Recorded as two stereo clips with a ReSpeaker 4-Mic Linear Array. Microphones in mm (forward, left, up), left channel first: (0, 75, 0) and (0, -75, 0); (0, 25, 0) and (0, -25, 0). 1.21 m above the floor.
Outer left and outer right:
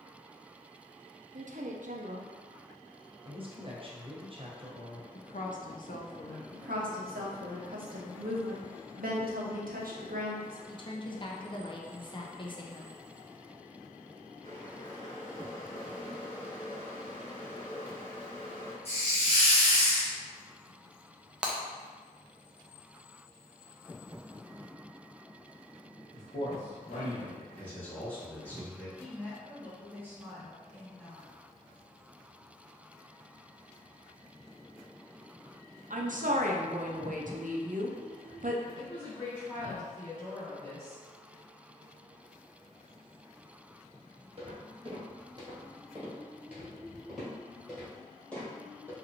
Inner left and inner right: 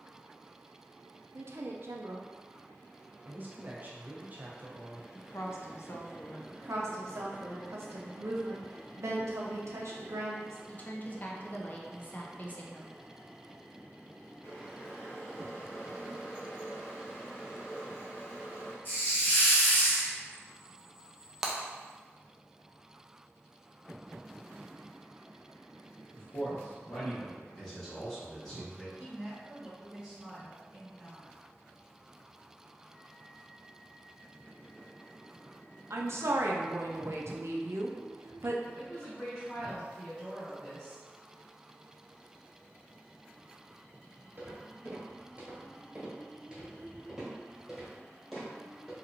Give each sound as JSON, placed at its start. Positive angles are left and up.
{"t": 1.3, "sound": "a woman speaking", "side_deg": -60, "distance_m": 0.5}
{"t": 3.2, "sound": "a man speaking", "side_deg": -35, "distance_m": 0.8}
{"t": 5.2, "sound": "a woman speaking", "side_deg": 65, "distance_m": 0.6}
{"t": 6.5, "sound": "a woman speaking", "side_deg": -70, "distance_m": 0.8}
{"t": 10.7, "sound": "a woman speaking", "side_deg": 35, "distance_m": 0.6}
{"t": 14.4, "sound": "boiling", "side_deg": 50, "distance_m": 1.7}
{"t": 18.9, "sound": "a hiss", "side_deg": 40, "distance_m": 1.1}
{"t": 21.4, "sound": "breaking glass", "side_deg": -5, "distance_m": 0.5}
{"t": 26.1, "sound": "a man speaking", "side_deg": 55, "distance_m": 0.9}
{"t": 27.6, "sound": "a man speaking", "side_deg": 10, "distance_m": 1.6}
{"t": 29.0, "sound": "a woman speaking", "side_deg": -15, "distance_m": 1.2}
{"t": 35.9, "sound": "a woman speaking", "side_deg": -60, "distance_m": 0.5}
{"t": 38.8, "sound": "a woman speaking", "side_deg": 15, "distance_m": 1.2}
{"t": 44.4, "sound": "footsteps", "side_deg": -40, "distance_m": 1.5}